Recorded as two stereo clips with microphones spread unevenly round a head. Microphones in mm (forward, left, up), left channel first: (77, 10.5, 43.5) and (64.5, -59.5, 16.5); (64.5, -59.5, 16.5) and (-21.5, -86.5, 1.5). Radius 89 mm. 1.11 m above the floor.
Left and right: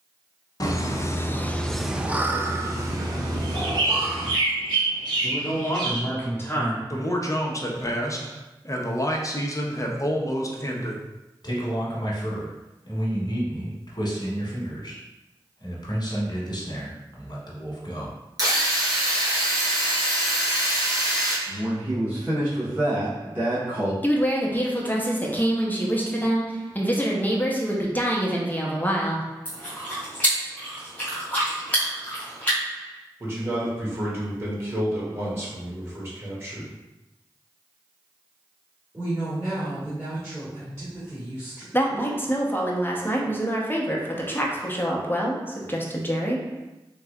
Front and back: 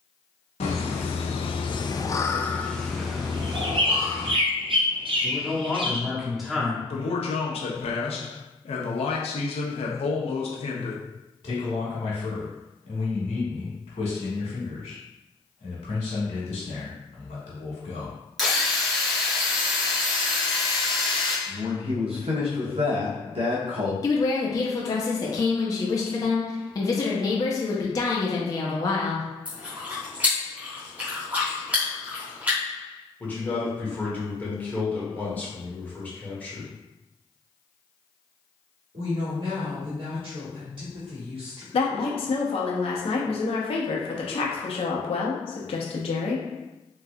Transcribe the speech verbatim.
We were no longer marking time. The more jumps had passed, and the light season had almost ended. Take a walk on my fur, and when you need me, twist it in your fingers. And the prince undid the snare and let the wolf go. When he was finished with that, Dad called. He would wear the beautiful dresses that came when she wished for them, and visit her neighbors who would be dying of envy all the while. Would you not have preferred to have been killed at once when you were first captured? We know now the natural antipathy you struck. That light snow falling last night was in our favor, for the tracks will show up well, suggested Jerry.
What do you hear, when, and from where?
0.6 s laughter: 35° left, 0.9 m; by 4.3 s 90° right, 1.6 m
3.3 s a bird: 135° right, 0.6 m
5.2 s a man speaking: 140° left, 0.7 m
6.9 s a man speaking: 25° left, 0.7 m
11.4 s a man speaking: 50° left, 1.3 m
18.4 s a drill: 70° right, 1.9 m
21.5 s a man speaking: 175° right, 0.8 m
24.0 s a woman speaking: 5° right, 0.6 m
29.4 s chewing: 115° left, 0.7 m
33.2 s a man speaking: 60° right, 1.8 m
38.9 s a woman speaking: 160° right, 1.3 m
41.7 s a woman speaking: 10° left, 0.9 m